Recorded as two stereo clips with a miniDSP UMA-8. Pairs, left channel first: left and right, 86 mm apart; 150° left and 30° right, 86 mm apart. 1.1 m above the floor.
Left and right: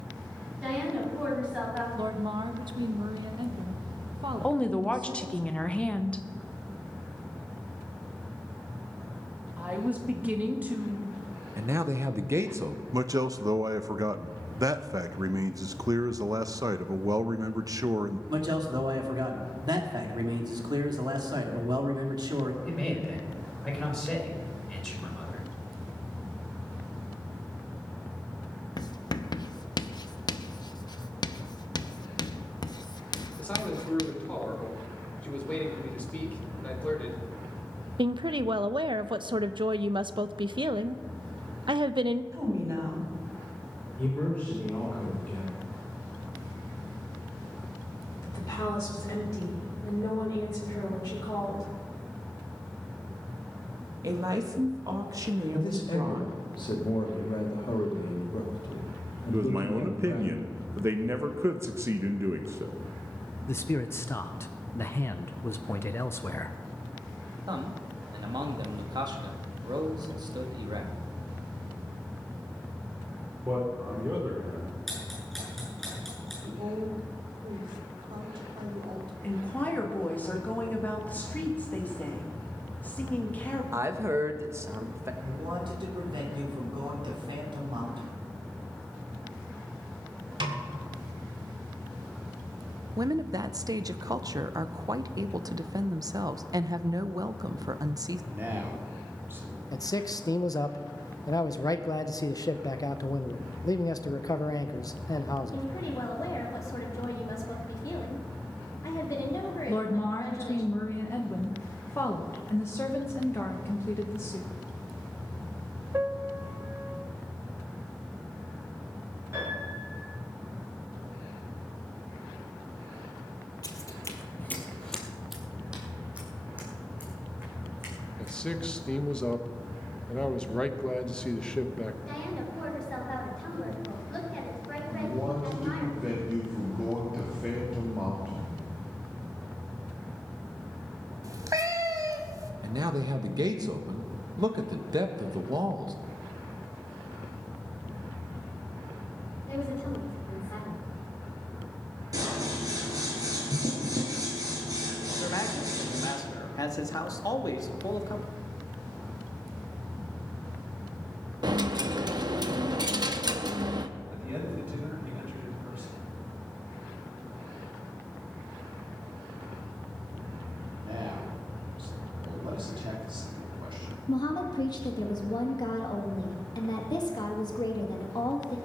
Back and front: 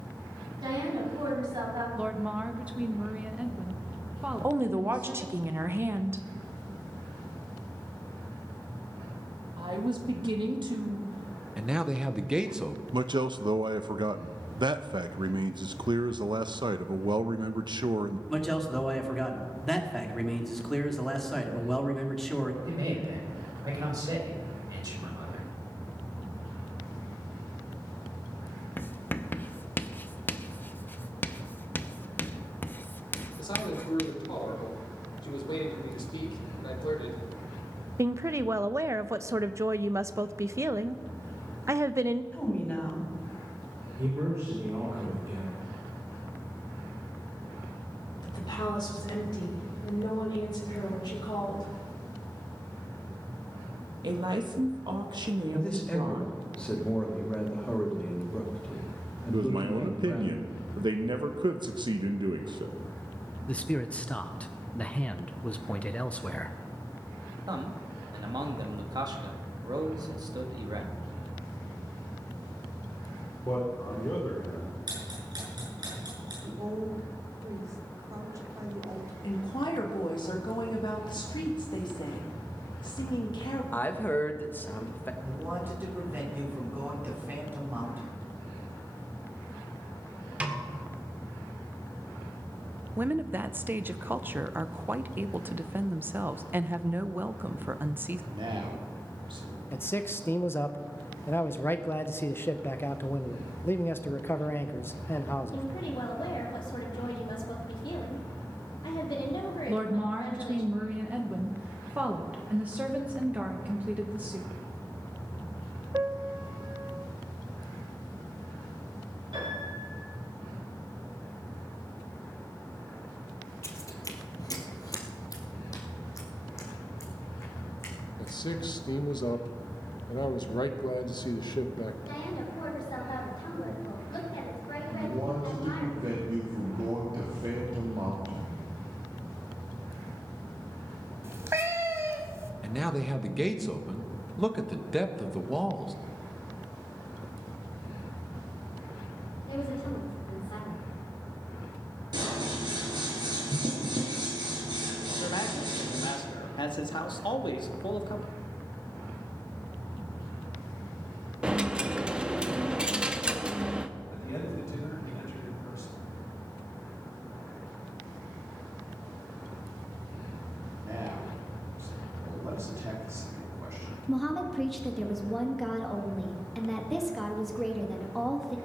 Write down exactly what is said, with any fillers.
Diana poured herself out. Lord Mar between Maria and Edward. Followed. Only the watch ticking in her hand. I was beginning to... And now they have the gates open. Much else, though, I have forgotten. That fact remains as clear as the last sight of a well-remembered shore. In... Much else, though, I have forgotten. That fact remains as clear as the last sight of a well-remembered shore. It may have been. I cannot say, answered my mother. The silence grew intolerable. She was waiting for me to speak, and I blurted, being pretty well aware of what sort of joy you must both be feeling, I have been in... Tell me now. He emerged in the alcove again. The palace was empty, and no one answered her when she called. A licensed auctioneer was brought, said Morley rather hurriedly and abruptly. It was my own opinion, but they never could succeed in doing so. The spirit stopped. The hand was pointed elsewhere. Some, and among them Lukashka, rose and stood erect. But on the other hand, and choir boys are going about the streets, they say, singing carols. I've heard that some fa- wanted to prevent you from going to Phantom Mountain. Women of that stage of culture are quite able to defend themselves and have no welcome for unseasoned. Now, at six, steam was up, and I was right glad to see the ship back out to windward, leaving us to recover anchors and hawsers. You're pretty well aware of what sort of joy you must both be feeling. I have been in no hurry. Lord Mar, between Maria and Edwin, followed, and the servants and guard completed the soup. Six, steam was up, and I was right glad to see the ship back. Diana poured herself out a tumbler, looked at its bright red. I wanted to prevent you from going to Phantom Mountain. And now they have the gates open. Look at the depth of the walls. There was a tumult inside. Sir Magnus, the master, has his house always full of company. At the end of the dinner, he entered in person. Now, let us attack the second question. Muhammad preached that there was one God only, and that this God was greater than all things.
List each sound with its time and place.
0.6 s a woman speaking: 15° right, 7.5 m; by 1.9 s 10° right, 6.5 m
1.9 s a woman speaking: 105° right, 1.1 m
4.4 s a woman speaking: 20° left, 1.0 m
9.6 s a woman speaking: 20° right, 1.8 m
11.6 s a man speaking: 105° right, 0.9 m
12.9 s a man speaking: 45° right, 0.7 m
18.3 s a man speaking: 120° right, 2 m
22.6 s a man speaking: 5° left, 4 m
28.8 s writing: 90° left, 0.5 m
33.4 s a man speaking: 165° left, 3 m
38.0 s a woman speaking: 80° right, 0.6 m
42.3 s a woman speaking: 140° right, 5.5 m
44.0 s a man speaking: 20° left, 3.5 m
48.2 s a woman speaking: 140° left, 3.5 m
54.0 s a woman speaking: 50° right, 1.5 m
55.5 s a man speaking: 75° left, 1.8 m
59.3 s a man speaking: 35° right, 1.0 m
63.5 s a man speaking: 95° left, 0.6 m
67.5 s a man speaking: 60° right, 1.9 m
73.5 s a man speaking: 155° right, 3 m
74.9 s ticking: straight ahead, 8 m
76.4 s a woman speaking: 75° right, 2.5 m
79.2 s a woman speaking: 160° left, 2 m
83.7 s a woman speaking: 145° right, 1.1 m
85.2 s a man speaking: 95° right, 3.5 m
90.4 s a snare drum: 105° right, 1.8 m
93.0 s a woman speaking: 85° right, 0.6 m
98.3 s a man speaking: 30° right, 2.5 m
99.7 s a man speaking: 100° left, 0.8 m
105.5 s a woman speaking: 140° left, 2.5 m
109.7 s a woman speaking: 40° left, 1.2 m
115.9 s a piano: 45° right, 0.7 m
119.3 s a piano: 30° right, 7.5 m
123.6 s footsteps: 105° left, 1.7 m; by 129.2 s 150° right, 6 m
128.2 s a man speaking: 170° left, 1.1 m
132.1 s a woman speaking: 175° left, 5 m
134.9 s a man speaking: 10° right, 3 m
141.2 s a cat meowing: 70° right, 1.3 m
142.6 s a man speaking: 120° right, 1.3 m
149.5 s a woman speaking: 145° left, 3 m
152.1 s scissors: 50° right, 3.5 m
155.2 s a man speaking: 135° left, 1.4 m
161.4 s a dropped coin: 105° right, 0.7 m
164.1 s a man speaking: 160° right, 6 m
170.8 s a man speaking: 85° right, 2.5 m
174.1 s a woman speaking: 60° left, 2 m